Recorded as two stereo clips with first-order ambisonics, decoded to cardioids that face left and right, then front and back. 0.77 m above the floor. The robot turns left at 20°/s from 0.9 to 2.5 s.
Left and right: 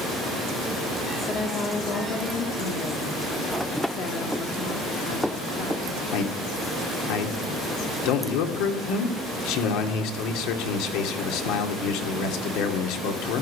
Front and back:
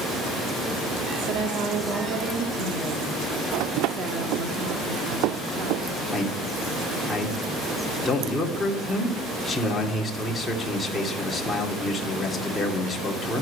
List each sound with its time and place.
1.3 s a woman speaking: 155° left, 1.7 m; by 6.0 s 130° left, 1.7 m
6.1 s a man speaking: 85° left, 2.5 m